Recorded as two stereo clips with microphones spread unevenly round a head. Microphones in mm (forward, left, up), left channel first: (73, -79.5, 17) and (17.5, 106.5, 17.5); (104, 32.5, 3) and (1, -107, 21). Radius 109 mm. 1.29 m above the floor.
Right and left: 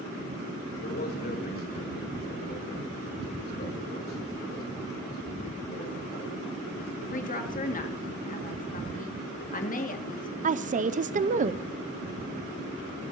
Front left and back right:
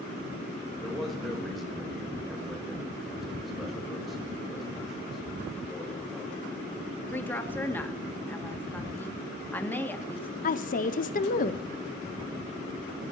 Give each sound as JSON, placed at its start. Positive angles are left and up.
{"t": 0.8, "sound": "a man speaking", "azimuth_deg": -35, "distance_m": 4.5}
{"t": 7.1, "sound": "a woman speaking", "azimuth_deg": -25, "distance_m": 1.9}
{"t": 10.4, "sound": "a woman speaking", "azimuth_deg": 65, "distance_m": 0.7}